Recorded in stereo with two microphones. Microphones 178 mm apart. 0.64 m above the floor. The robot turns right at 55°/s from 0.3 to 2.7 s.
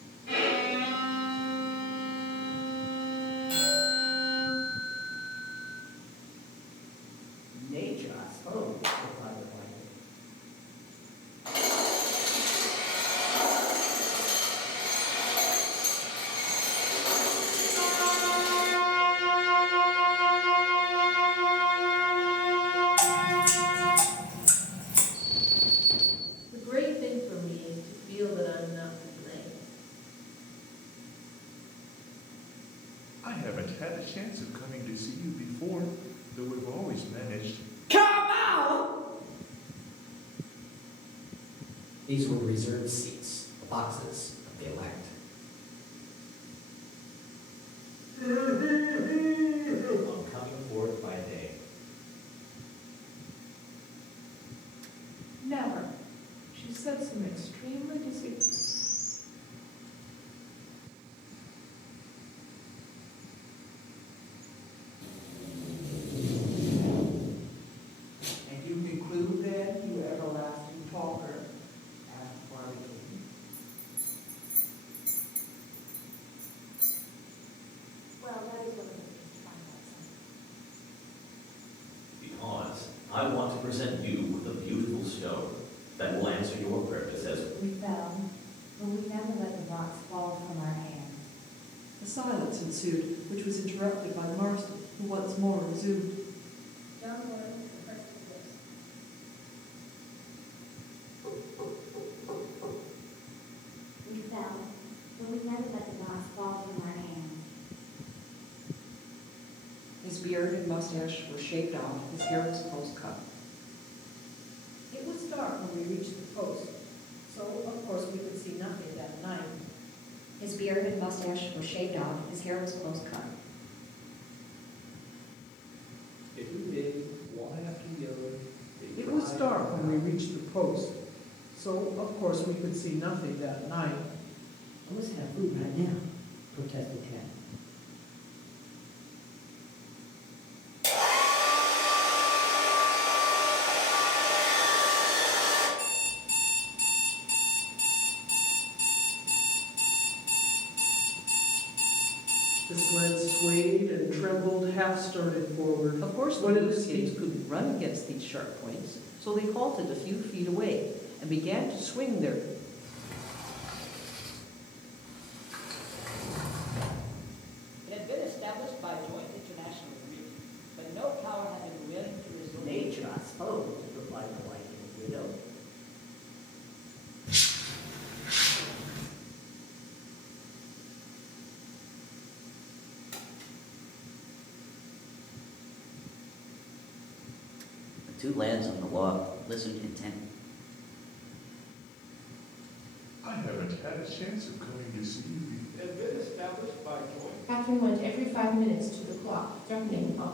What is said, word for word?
Nature, I suppose, replied the blanket. The great thing for me is to feel that I'm not to blame. I haven't had a chance of coming to see you before, though we've always managed. Come out! These were the reserved seats, the boxes of the elect. On coming forth by day. Never. She said some extremely deceitful. Because I want to present you with a beautiful stone that will answer your purpose as we fell, but we never let the box fall from our hands. A silence ensued, which was interrupted by Marston, who once more resumed. Don't worry, the first of this. We fell, but we never let the box fall from our hands. His beard and mustache were shaved off, his hair was close cut. It was dark when we reached the post, so of course we could see nothing that night. His beard and mustache were shaved off, his hair was close cut. If we did, why after the other? It was dark when we reached the post, so of course we could see nothing that night. I must have food right now, protested Ted. The sled swayed and trembled, half started forward. Of course, the Lucians couldn't run against these sharp points, so they halted a few feet away and began to swing their. It had been established by joint international agreement, but no power had been willing to resume. Nature, I suppose, replied the Viking widow. Two lads on the walk listened intently. I haven't had a chance of coming to see you. It had been established by joint. Catherine went every five minutes to the clock, threatening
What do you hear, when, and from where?
0.3 s a violin: 90° left, 1.9 m; by 4.5 s 140° right, 1.9 m
3.5 s a bell: 25° right (ahead or behind), 0.9 m
7.5 s a man speaking: 40° left (ahead or behind), 1.3 m
8.8 s a clap: 35° right (ahead or behind), 0.5 m
11.4 s hammering: 25° left (ahead or behind), 1.1 m
17.7 s a violin: 15° right (ahead or behind), 1.5 m
23.0 s dripping: 10° left (ahead or behind), 1.2 m
25.1 s an alarm: 55° left (ahead or behind), 1.9 m
26.5 s a woman speaking: 5° left (ahead or behind), 1.2 m
33.2 s a man speaking: 10° left (ahead or behind), 0.5 m
37.9 s a shout: 30° right (ahead or behind), 0.9 m
42.1 s a man speaking: 20° right (ahead or behind), 2.0 m
48.1 s laughter: 65° left (ahead or behind), 2.0 m
50.0 s a man speaking: 45° left (ahead or behind), 1.0 m
55.4 s a woman speaking: centre (ahead or behind), 1.3 m
58.4 s a bird: 10° right (ahead or behind), 1.2 m
65.0 s tape being pulled: 65° left (ahead or behind), 0.8 m
68.5 s a woman speaking: 20° left (ahead or behind), 1.9 m
73.5 s a bell: 75° right (ahead or behind), 0.6 m
78.2 s a woman speaking: 15° left (ahead or behind), 2 m
82.2 s a man speaking: 15° left (ahead or behind), 1.7 m
87.5 s a woman speaking: 25° left (ahead or behind), 1.1 m
92.0 s a woman speaking: 40° right (ahead or behind), 0.7 m
97.0 s a woman speaking: 15° right (ahead or behind), 1.9 m
101.2 s knocking: 30° left (ahead or behind), 1.6 m
104.0 s a woman speaking: 30° left (ahead or behind), 1.7 m
110.0 s a woman speaking: 25° left (ahead or behind), 1.0 m
112.2 s a piano: 45° right (ahead or behind), 2 m
114.9 s a woman speaking: 30° left (ahead or behind), 1.0 m
120.4 s a woman speaking: 45° left (ahead or behind), 0.9 m
126.3 s a man speaking: 40° right (ahead or behind), 0.9 m
129.0 s a woman speaking: 20° left (ahead or behind), 0.5 m
134.9 s a man speaking: 45° left (ahead or behind), 1.9 m
140.8 s a hair dryer: 25° left (ahead or behind), 1.9 m
145.8 s an alarm clock: 70° left (ahead or behind), 1.0 m
152.7 s a woman speaking: 15° right (ahead or behind), 1.3 m
156.0 s a woman speaking: 5° right (ahead or behind), 0.5 m
162.6 s a sliding door: centre (ahead or behind), 0.8 m
167.9 s a man speaking: 30° right (ahead or behind), 0.6 m
172.5 s a man speaking: centre (ahead or behind), 1.2 m
177.3 s a whoosh: 70° right (ahead or behind), 1.2 m
183.1 s crumpling: 75° right (ahead or behind), 1.2 m
188.1 s a man speaking: 5° left (ahead or behind), 0.6 m
193.2 s a man speaking: 20° left (ahead or behind), 0.9 m
195.7 s a man speaking: 45° right (ahead or behind), 1.7 m
197.5 s a woman speaking: 45° left (ahead or behind), 1.8 m